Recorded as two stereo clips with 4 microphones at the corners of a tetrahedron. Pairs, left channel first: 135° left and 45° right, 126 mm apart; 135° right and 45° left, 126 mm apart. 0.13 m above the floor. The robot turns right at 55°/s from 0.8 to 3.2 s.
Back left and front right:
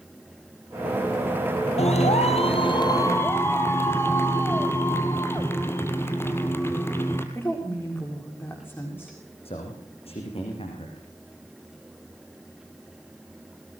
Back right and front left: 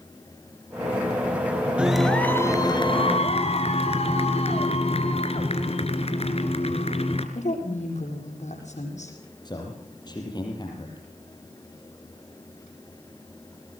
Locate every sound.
1.8 s a clap: 125° left, 2.5 m; by 7.2 s 155° right, 2.5 m
7.3 s a woman speaking: 150° right, 7.5 m
9.4 s a man speaking: 170° left, 6 m